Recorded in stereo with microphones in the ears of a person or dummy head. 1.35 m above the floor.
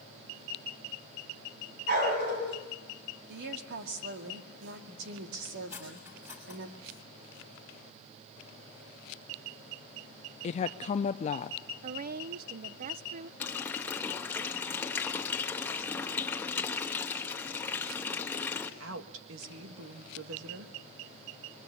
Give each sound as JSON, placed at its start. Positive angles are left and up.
{"t": 1.9, "sound": "a dog barking", "side_deg": -50, "distance_m": 5.0}
{"t": 3.3, "sound": "a woman speaking", "side_deg": -70, "distance_m": 2.0}
{"t": 5.7, "sound": "cutlery clinking", "side_deg": -15, "distance_m": 6.0}
{"t": 10.4, "sound": "a woman speaking", "side_deg": 30, "distance_m": 0.5}
{"t": 11.8, "sound": "a woman speaking", "side_deg": -55, "distance_m": 0.6}
{"t": 13.4, "sound": "a running tap", "side_deg": 10, "distance_m": 1.0}
{"t": 18.8, "sound": "a woman speaking", "side_deg": -75, "distance_m": 1.7}